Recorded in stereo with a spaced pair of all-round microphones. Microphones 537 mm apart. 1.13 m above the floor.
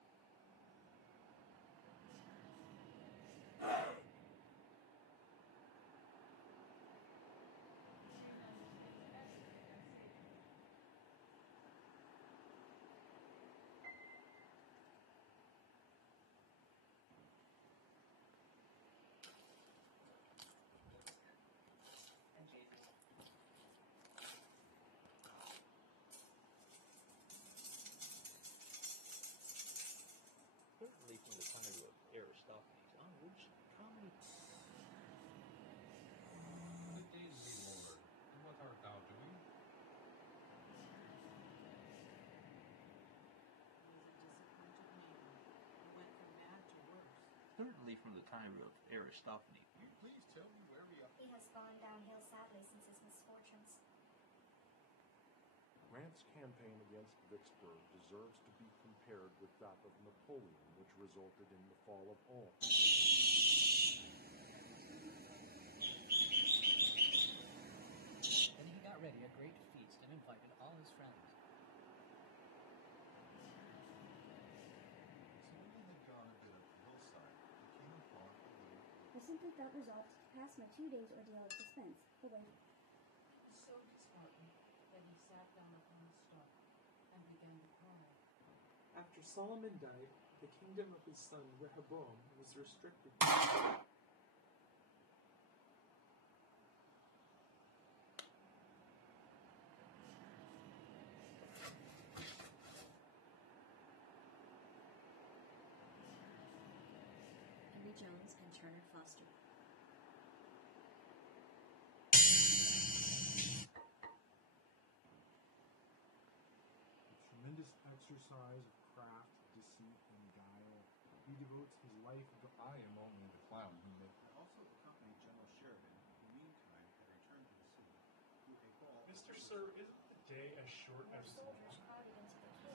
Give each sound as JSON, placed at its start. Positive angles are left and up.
{"t": 3.6, "sound": "a scream", "side_deg": -75, "distance_m": 3.5}
{"t": 8.1, "sound": "a woman speaking", "side_deg": -55, "distance_m": 1.9}
{"t": 13.8, "sound": "a piano", "side_deg": -65, "distance_m": 3.5}
{"t": 19.2, "sound": "chewing", "side_deg": -55, "distance_m": 1.1}
{"t": 26.1, "sound": "cutlery clinking", "side_deg": -60, "distance_m": 2.0}
{"t": 30.8, "sound": "a man speaking", "side_deg": -15, "distance_m": 1.2}
{"t": 34.2, "sound": "snoring", "side_deg": -80, "distance_m": 4.0}
{"t": 36.9, "sound": "a man speaking", "side_deg": -80, "distance_m": 5.0}
{"t": 43.8, "sound": "a woman speaking", "side_deg": 30, "distance_m": 1.9}
{"t": 47.6, "sound": "a man speaking", "side_deg": -45, "distance_m": 1.0}
{"t": 49.8, "sound": "a man speaking", "side_deg": -75, "distance_m": 1.7}
{"t": 51.2, "sound": "a woman speaking", "side_deg": -75, "distance_m": 5.5}
{"t": 55.9, "sound": "a man speaking", "side_deg": 0, "distance_m": 1.5}
{"t": 62.6, "sound": "a bird", "side_deg": -20, "distance_m": 0.6}
{"t": 68.6, "sound": "a man speaking", "side_deg": -75, "distance_m": 0.9}
{"t": 75.4, "sound": "a man speaking", "side_deg": -75, "distance_m": 6.0}
{"t": 79.1, "sound": "a woman speaking", "side_deg": -20, "distance_m": 1.7}
{"t": 81.5, "sound": "a clink", "side_deg": 65, "distance_m": 0.6}
{"t": 83.3, "sound": "a woman speaking", "side_deg": -90, "distance_m": 3.5}
{"t": 88.9, "sound": "a woman speaking", "side_deg": -15, "distance_m": 2.5}
{"t": 93.2, "sound": "a gunshot", "side_deg": -40, "distance_m": 0.6}
{"t": 98.2, "sound": "a clap", "side_deg": 65, "distance_m": 1.1}
{"t": 101.4, "sound": "scissors", "side_deg": -75, "distance_m": 2.5}
{"t": 107.7, "sound": "a woman speaking", "side_deg": -25, "distance_m": 2.0}
{"t": 112.1, "sound": "a chime", "side_deg": 15, "distance_m": 0.6}
{"t": 113.8, "sound": "frying", "side_deg": -70, "distance_m": 6.5}
{"t": 117.1, "sound": "a man speaking", "side_deg": 35, "distance_m": 0.9}
{"t": 122.6, "sound": "a man speaking", "side_deg": 60, "distance_m": 1.5}
{"t": 124.2, "sound": "a man speaking", "side_deg": -50, "distance_m": 3.0}
{"t": 129.1, "sound": "a man speaking", "side_deg": -70, "distance_m": 3.5}
{"t": 131.0, "sound": "a woman speaking", "side_deg": -80, "distance_m": 5.0}